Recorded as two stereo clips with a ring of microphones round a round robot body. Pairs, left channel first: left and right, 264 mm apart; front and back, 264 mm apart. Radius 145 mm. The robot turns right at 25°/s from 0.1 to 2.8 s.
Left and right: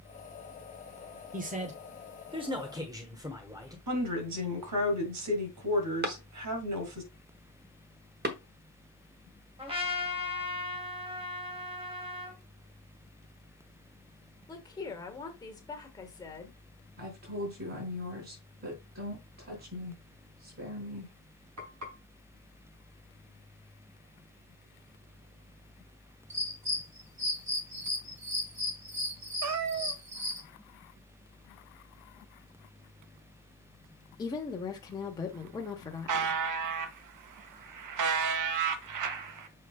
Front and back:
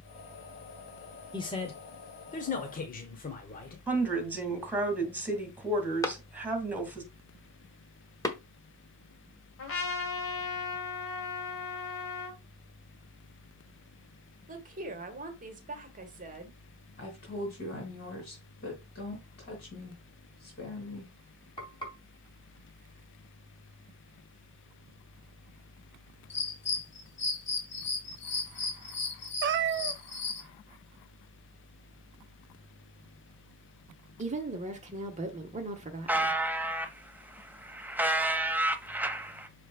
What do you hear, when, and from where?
1.3 s a man speaking: 60° right, 1.1 m; by 3.8 s 25° right, 1.1 m
3.9 s a woman speaking: 95° right, 2.5 m
6.0 s a clap: 70° right, 1.2 m
9.6 s a trumpet: 25° right, 1.9 m
14.5 s a woman speaking: 155° left, 1.4 m
17.0 s a woman speaking: 50° right, 3 m
21.6 s frying: 70° right, 3.5 m
26.3 s a bird: 45° right, 2.5 m
29.4 s a cat meowing: 130° right, 0.5 m
34.2 s a woman speaking: 150° left, 0.9 m
36.1 s a buzzer: 95° right, 0.8 m